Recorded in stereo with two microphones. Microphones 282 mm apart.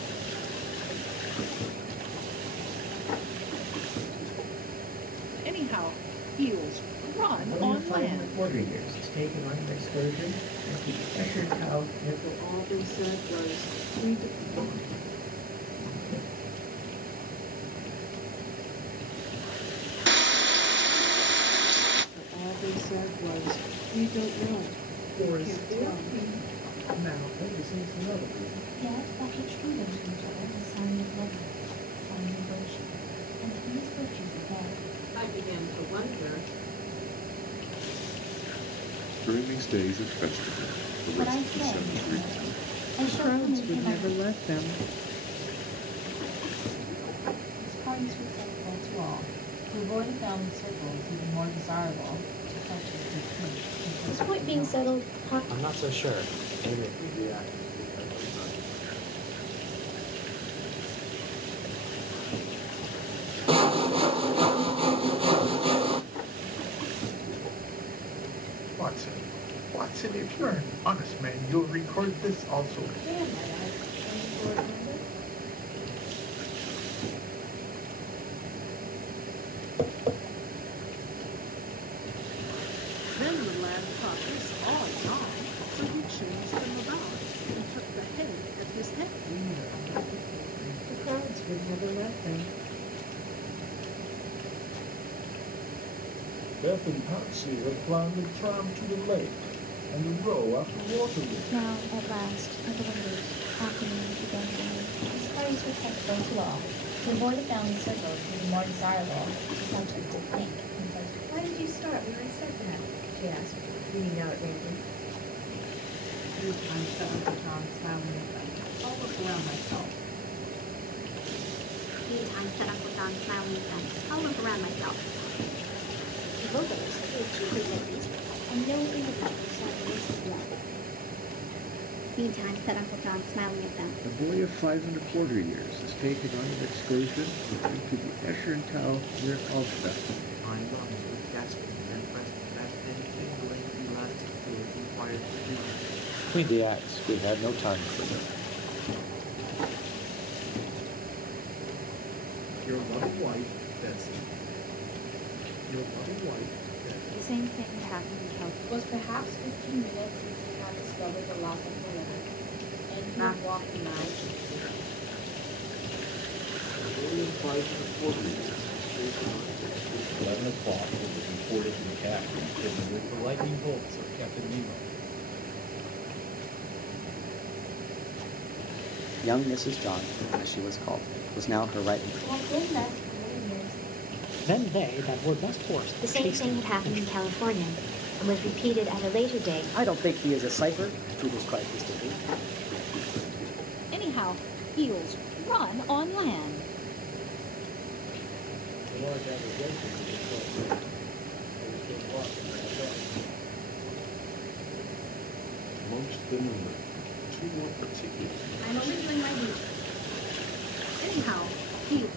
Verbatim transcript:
Anyhow, eels run When you on find land. reporter ears taken on an excursion and keep pressured out So all they said was, we d- so all they said was, we don't know. We or can't tell. Now, maybe this is another reason. Yes, package condoms to each other as signs of love, signs of virtue. And these virtues are bad. I began to wonder. During these days of festival, the But rest I of the said, seventh reached. I shall come Crowds and would never provide let them. Its parties were thankful to all, to avoid a family circle is even more desirable to such as did think. This point being settled, Hawk. I'm not so sure. Maybe if we react to the other side. Watson, Watson, if you're an honest man, you'll record this also. I am, my lad. Lord London. Then the lad thought this odd John, so he changed them about and took the head at his head. The crowds would never let them. Beth and Patsy had planned a tramp to the lake and a row after Waterloo. Now, at last, at the windows, afternoon began to end. These parties were thankful to all, to avoid a family circle is even more desirable to such as did think and such. Why did you start when I said that? She asked, leaning out at Randy. Three times, said Uncle John, smiling at them. I'll look around myself. Three times, said Uncle John, smiling at them. I'll look around myself. The vocals appeared to present these, and no individual sounded listed well. Meantime, said Uncle John, smiling at them. A boy of five and a quarter years is taken on an excursion into the Escher and Tau near Altstadt. My lungs were gasping and pressed to that thin, tingling, elastic fluid required for breathing. Between the acts, we had no time for them. Your loving wife, Betsy. Your loving wife, Betsy. The same thing had happened in Calcutta. It was perhaps fifteen minutes since he had discovered the loss of the letter, and he was walking out. William five and a quarter years. Eleven o'clock, it was reported to the captain that he heard the lightning bolts of Captain Nemo. Young Missus John, as she was called, was now her right hand. It had been thus for many years. Then they that were best horsed. The same thing had happened in California, and was repeated at a later date. I don't think he is a cipher, Toodles cried distantly. Anyhow, eels run on land. The large aggregation was in front range, but it came walking right back. Amongst the number, two more particular. I'm only doing my duty. Anyhow, eels.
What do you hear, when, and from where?
5.5 s a woman speaking: 25° right (ahead or behind), 0.8 m
7.4 s a man speaking: 30° right (ahead or behind), 4 m
12.2 s a woman speaking: 50° left (ahead or behind), 1.2 m
14.4 s a drawer: 25° right (ahead or behind), 3 m
20.1 s frying: 40° right (ahead or behind), 0.6 m
22.1 s a woman speaking: 25° left (ahead or behind), 1.2 m
25.2 s a woman speaking: 35° right (ahead or behind), 2 m
27.4 s a man speaking: 25° right (ahead or behind), 2.5 m
28.8 s a woman speaking: 25° right (ahead or behind), 4 m
35.1 s a woman speaking: 55° right (ahead or behind), 2 m
39.3 s a man speaking: 35° left (ahead or behind), 0.9 m
41.2 s a woman speaking: 25° right (ahead or behind), 4 m
43.0 s a woman speaking: 35° left (ahead or behind), 0.9 m
47.6 s a woman speaking: 15° right (ahead or behind), 3.5 m
54.1 s a woman speaking: 20° left (ahead or behind), 2 m
55.5 s a man speaking: 20° right (ahead or behind), 1.6 m
57.0 s a man speaking: 10° left (ahead or behind), 1.8 m
63.5 s sawing: 20° right (ahead or behind), 0.7 m
68.8 s a man speaking: centre (ahead or behind), 3 m
73.0 s a woman speaking: 20° right (ahead or behind), 2 m
79.8 s tapping: 25° right (ahead or behind), 2.5 m
83.1 s a woman speaking: 45° right (ahead or behind), 0.9 m
89.2 s a woman speaking: 35° right (ahead or behind), 3.5 m
90.9 s a woman speaking: 25° right (ahead or behind), 1.9 m
96.5 s a man speaking: 25° right (ahead or behind), 2.5 m
101.5 s a woman speaking: 10° right (ahead or behind), 0.6 m
105.1 s a woman speaking: 25° right (ahead or behind), 4 m
111.3 s a woman speaking: 30° right (ahead or behind), 2.5 m
116.4 s a woman speaking: 30° right (ahead or behind), 4 m
122.1 s a woman speaking: 55° left (ahead or behind), 1.3 m
126.4 s a woman speaking: 25° left (ahead or behind), 1.3 m
132.2 s a woman speaking: 30° right (ahead or behind), 0.8 m
134.0 s a man speaking: 40° right (ahead or behind), 0.8 m
140.4 s a man speaking: 55° right (ahead or behind), 2 m
146.3 s a man speaking: 20° left (ahead or behind), 0.7 m
152.7 s a man speaking: 40° right (ahead or behind), 2 m
155.7 s a man speaking: 40° right (ahead or behind), 1.7 m
157.1 s a woman speaking: 5° left (ahead or behind), 0.8 m
158.6 s a woman speaking: 15° left (ahead or behind), 3 m
163.2 s a woman speaking: 45° right (ahead or behind), 2 m
166.8 s a man speaking: 15° left (ahead or behind), 1.9 m
170.1 s a man speaking: 25° right (ahead or behind), 2.5 m
173.1 s a man speaking: 25° right (ahead or behind), 2 m
179.2 s a man speaking: 15° left (ahead or behind), 0.7 m
182.2 s a woman speaking: 10° left (ahead or behind), 4 m
184.4 s a man speaking: 25° left (ahead or behind), 0.9 m
186.0 s a woman speaking: 5° right (ahead or behind), 2.0 m
189.7 s a man speaking: 10° right (ahead or behind), 0.7 m
193.9 s a woman speaking: 20° left (ahead or behind), 0.7 m
198.9 s a man speaking: 25° right (ahead or behind), 2.5 m
205.8 s a man speaking: 30° left (ahead or behind), 1.4 m
208.6 s a woman speaking: 35° left (ahead or behind), 1.7 m
211.0 s a woman speaking: 45° right (ahead or behind), 0.9 m